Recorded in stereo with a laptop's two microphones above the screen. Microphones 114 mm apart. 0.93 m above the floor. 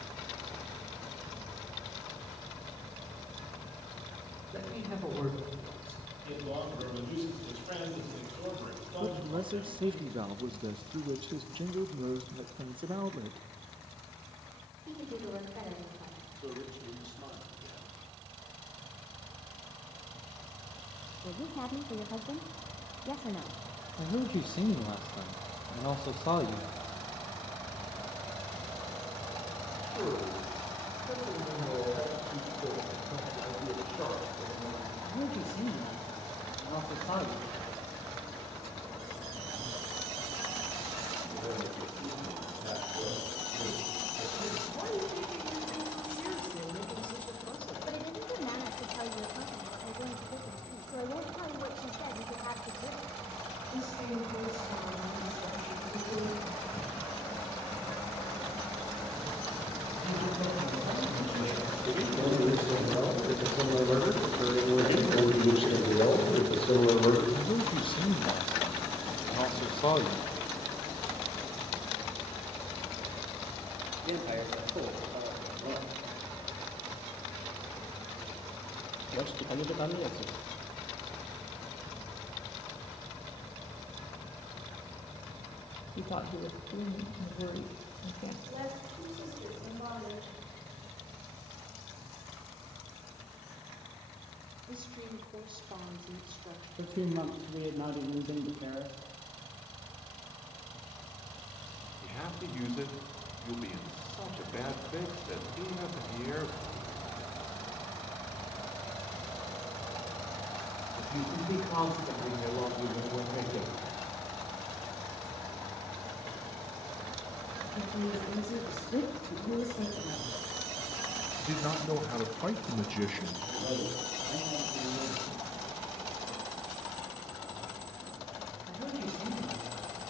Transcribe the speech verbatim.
Let me have a word with the boss. In long term, it loses its friends and exorbitant What sponge blessed margins. safety valve was this through which his jingled nose met Prince and Albert? He could do the work better this way. The rich didn't smile again. Will you have me for your husband? Yes or no? I heard you singing last time, and also saw you. Surely. Doesn't mean that I should treat this attractive idea of sharks anymore. I heard you singing last time, and also saw you. Well, excuse me, that was good. Why are you taking everything so seriously and making such a fuss about it? But it isn't your manners to tell your company that you're going to take a seat, so I won't tell you what she said you could have the privilege. This game goes far on reception of the good. With a similar murder occurring and the use of the L with a similar murder. I heard you singing last time, and also saw you. Vampires are full of powerful love. 역시 기다리게 달려야지. He thought he looked gloomy and worried and fancied. Left two sisters in bondage. This dream corresponds in its structure. For two months we had not even been to Paris. You have to use it. You'll be in such a bad fix that being up in the air will be comfortable. If you could be constant in your longing, it would make it. If he is easy to swift, he is taken away. He did not know how to fight the magician. Wait, I have your ring. I heard you singing last time,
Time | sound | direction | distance
4.5 | a man speaking | 20° right (ahead or behind) | 3 m
6.2 | a man speaking | 80° right | 6 m
9.0 | a man speaking | 45° right (ahead or behind) | 0.6 m
14.9 | a woman speaking | 25° right (ahead or behind) | 4 m
16.4 | a man speaking | 35° right (ahead or behind) | 2.5 m
21.2 | a woman speaking | 20° left (ahead or behind) | 0.6 m
24.0 | a man speaking | 45° left (ahead or behind) | 0.5 m
29.8 | a man speaking | 5° left (ahead or behind) | 3 m
35.0 | a man speaking | 50° left (ahead or behind) | 1.5 m
41.3 | a man speaking | 45° right (ahead or behind) | 7 m
44.7 | a woman speaking | 10° left (ahead or behind) | 2 m
47.9 | a woman speaking | 35° left (ahead or behind) | 1.4 m
53.7 | a woman speaking | 80° right | 3.5 m
60.0 | a man speaking | 85° right | 6.5 m
61.9 | a man speaking | 25° right (ahead or behind) | 2.5 m
64.8 | a man speaking | 55° left (ahead or behind) | 1.8 m
67.3 | a man speaking | 50° left (ahead or behind) | 0.9 m
74.0 | a man speaking | 70° right (ahead or behind) | 1.7 m
79.1 | a man speaking | 45° left (ahead or behind) | 1.3 m
86.0 | a woman speaking | 60° left (ahead or behind) | 1.0 m
88.5 | a woman speaking | 85° right | 4.5 m
94.7 | a woman speaking | 45° right (ahead or behind) | 2.0 m
96.8 | a man speaking | 50° right (ahead or behind) | 1.0 m
102.0 | a man speaking | 10° left (ahead or behind) | 2 m
106.6 | a splash | 5° right (ahead or behind) | 3.5 m
111.0 | a woman speaking | 30° left (ahead or behind) | 4 m
117.7 | a woman speaking | 70° left (ahead or behind) | 1.4 m
121.4 | a man speaking | 5° right (ahead or behind) | 0.7 m
123.5 | a man speaking | 75° right (ahead or behind) | 6 m
128.7 | a man speaking | 15° left (ahead or behind) | 4.5 m